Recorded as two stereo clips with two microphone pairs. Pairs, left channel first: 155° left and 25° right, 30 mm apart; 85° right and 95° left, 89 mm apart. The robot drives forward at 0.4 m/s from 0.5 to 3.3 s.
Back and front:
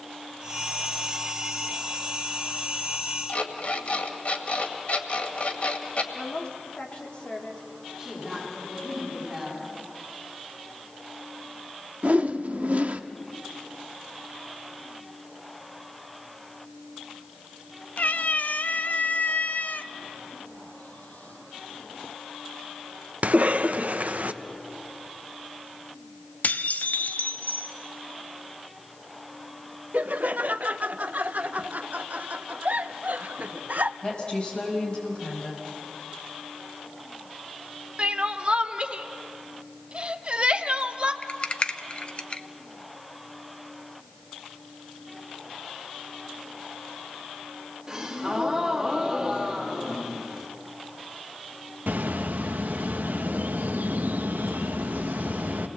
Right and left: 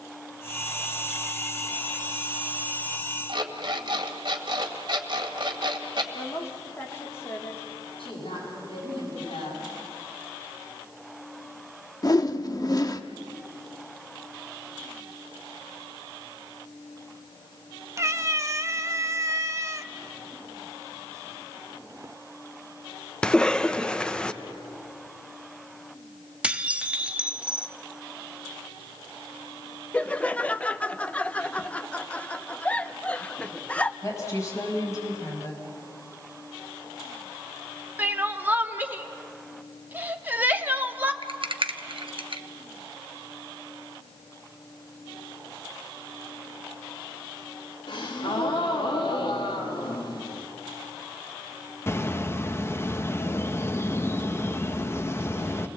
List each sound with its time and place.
3.3 s an alarm clock: 120° left, 1.9 m
6.1 s a woman speaking: 150° right, 3 m
8.0 s a woman speaking: 105° right, 9 m
12.0 s a whoosh: 50° right, 0.9 m
18.0 s a cat meowing: 145° left, 0.6 m
23.2 s a cough: 10° right, 1.0 m
26.4 s dishes clattering: 170° left, 0.9 m
29.9 s laughter: 15° right, 0.9 m
34.0 s a woman speaking: 145° right, 6 m
38.0 s crying: 20° left, 1.0 m
41.2 s a rattle: 105° left, 0.8 m
47.9 s a gasp: 95° right, 2.5 m
51.9 s a bird: 25° right, 0.9 m